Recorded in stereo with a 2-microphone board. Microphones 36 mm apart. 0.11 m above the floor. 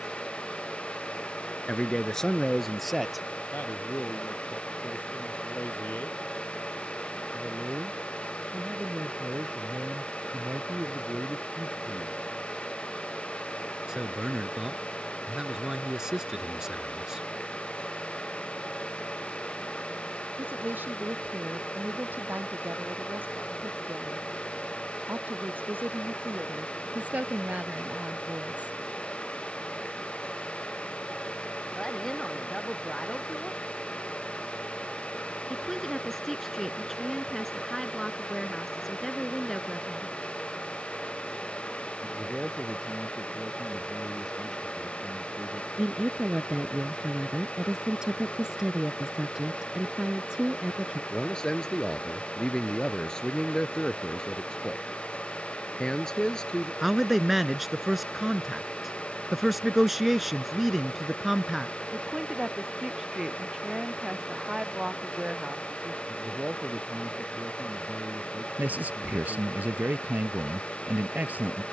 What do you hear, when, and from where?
1.7 s a man speaking: 30° left (ahead or behind); by 3.3 s 5° right (ahead or behind)
3.5 s a man speaking: 55° left (ahead or behind)
7.3 s a man speaking: 40° right (ahead or behind)
13.9 s a man speaking: 20° right (ahead or behind)
20.4 s a woman speaking: 70° right (ahead or behind)
26.9 s a woman speaking: 50° right (ahead or behind)
31.7 s a woman speaking: 10° left (ahead or behind)
35.5 s a woman speaking: 10° left (ahead or behind)
42.0 s a man speaking: centre (ahead or behind)
45.8 s a woman speaking: 20° right (ahead or behind)
51.1 s a man speaking: 20° left (ahead or behind)
56.8 s a man speaking: 5° right (ahead or behind)
61.9 s a woman speaking: 10° right (ahead or behind)
66.1 s a man speaking: 30° right (ahead or behind)
68.6 s a man speaking: 55° right (ahead or behind)